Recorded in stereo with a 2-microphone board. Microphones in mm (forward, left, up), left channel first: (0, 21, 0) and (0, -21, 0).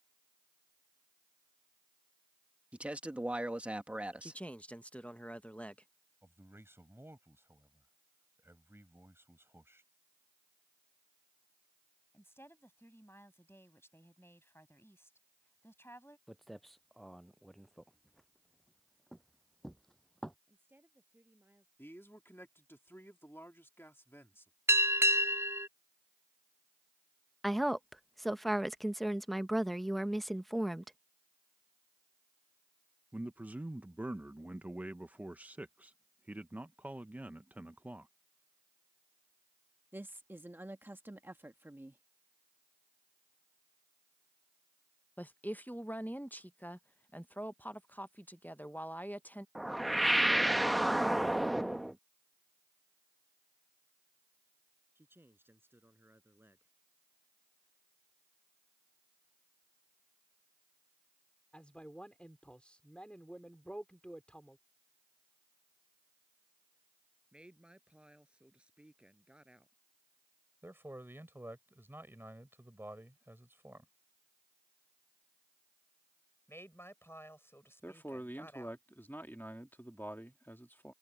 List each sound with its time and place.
2.7 s a man speaking: 35° right (ahead or behind)
4.2 s a man speaking: 35° left (ahead or behind)
6.2 s a man speaking: 80° right
12.1 s a woman speaking: 80° left
16.3 s footsteps: 5° left (ahead or behind); by 20.4 s 10° left (ahead or behind)
20.5 s a woman speaking: 55° right (ahead or behind)
21.8 s a man speaking: 75° left (ahead or behind)
24.7 s a bell: 80° right
27.4 s a woman speaking: 5° left (ahead or behind)
33.1 s a man speaking: 40° right (ahead or behind)
39.9 s a woman speaking: 60° right (ahead or behind)
45.2 s a woman speaking: 45° left (ahead or behind)
49.5 s a whoosh: centre (ahead or behind)
55.0 s a man speaking: 65° right (ahead or behind)
61.5 s a man speaking: 25° left (ahead or behind)
67.3 s a woman speaking: 25° right (ahead or behind)
70.6 s a man speaking: 65° right (ahead or behind)
76.5 s a woman speaking: 85° left
77.8 s a man speaking: 55° left (ahead or behind)